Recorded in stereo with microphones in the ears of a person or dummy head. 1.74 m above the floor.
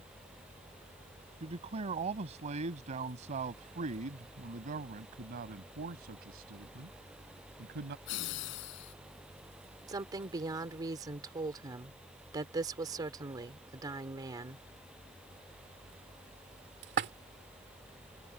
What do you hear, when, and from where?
1.4 s a man speaking: 35° right (ahead or behind); by 8.0 s 55° right (ahead or behind)
8.1 s laughter: 65° left (ahead or behind)
9.9 s a woman speaking: 20° right (ahead or behind)
16.8 s a splash: 60° right (ahead or behind)